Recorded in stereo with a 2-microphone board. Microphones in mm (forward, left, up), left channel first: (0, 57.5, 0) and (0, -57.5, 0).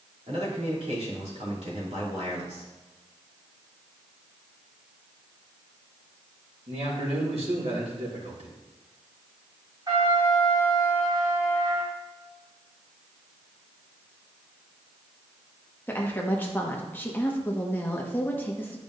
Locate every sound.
0.3 s a man speaking: 65° right (ahead or behind), 3 m
6.7 s a man speaking: 65° right (ahead or behind), 3 m
9.9 s a trumpet: 40° right (ahead or behind), 3.5 m
15.9 s a woman speaking: 15° left (ahead or behind), 1.1 m